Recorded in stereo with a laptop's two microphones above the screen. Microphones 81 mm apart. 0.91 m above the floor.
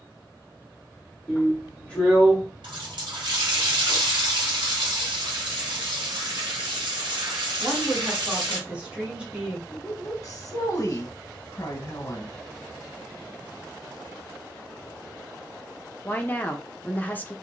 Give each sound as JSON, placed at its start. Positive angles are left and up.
{"t": 1.3, "sound": "a drill", "side_deg": 15, "distance_m": 1.3}
{"t": 2.6, "sound": "a running tap", "side_deg": -70, "distance_m": 1.0}
{"t": 7.6, "sound": "a woman speaking", "side_deg": -15, "distance_m": 1.3}
{"t": 9.7, "sound": "a woman speaking", "side_deg": 40, "distance_m": 0.9}
{"t": 16.1, "sound": "a woman speaking", "side_deg": 20, "distance_m": 0.5}